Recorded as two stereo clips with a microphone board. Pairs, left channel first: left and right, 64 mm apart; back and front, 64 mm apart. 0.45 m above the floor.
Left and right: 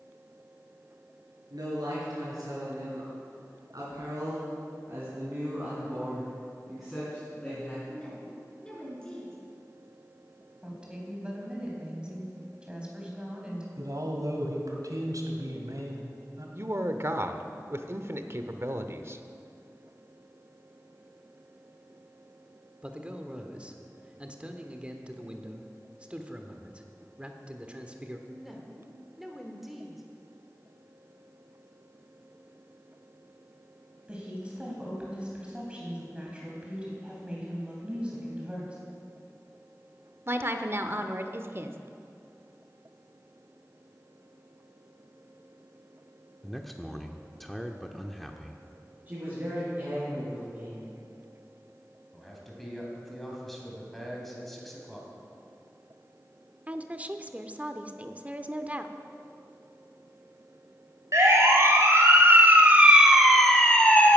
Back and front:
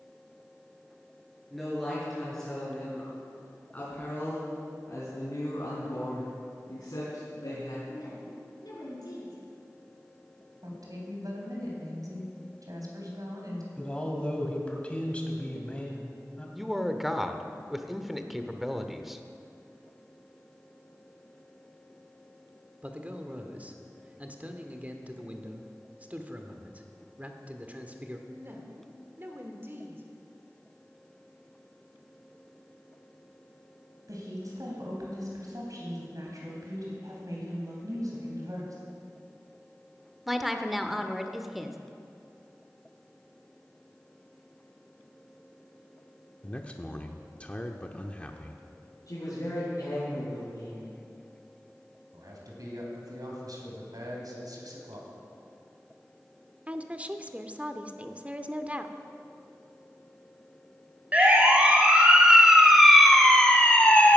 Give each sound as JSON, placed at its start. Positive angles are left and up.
{"t": 1.5, "sound": "a man speaking", "azimuth_deg": -90, "distance_m": 6.0}
{"t": 7.9, "sound": "a woman speaking", "azimuth_deg": 165, "distance_m": 6.5}
{"t": 10.6, "sound": "a woman speaking", "azimuth_deg": -15, "distance_m": 3.5}
{"t": 13.8, "sound": "a man speaking", "azimuth_deg": -110, "distance_m": 2.5}
{"t": 16.6, "sound": "a man speaking", "azimuth_deg": -85, "distance_m": 0.9}
{"t": 22.8, "sound": "a man speaking", "azimuth_deg": -40, "distance_m": 1.2}
{"t": 28.3, "sound": "a woman speaking", "azimuth_deg": -10, "distance_m": 1.5}
{"t": 34.1, "sound": "a woman speaking", "azimuth_deg": -20, "distance_m": 3.0}
{"t": 40.3, "sound": "a woman speaking", "azimuth_deg": -85, "distance_m": 0.9}
{"t": 46.4, "sound": "a man speaking", "azimuth_deg": 175, "distance_m": 0.8}
{"t": 49.1, "sound": "a man speaking", "azimuth_deg": -150, "distance_m": 5.5}
{"t": 52.1, "sound": "a man speaking", "azimuth_deg": 0, "distance_m": 3.5}
{"t": 56.7, "sound": "a woman speaking", "azimuth_deg": -50, "distance_m": 0.8}
{"t": 61.1, "sound": "a siren", "azimuth_deg": -65, "distance_m": 3.0}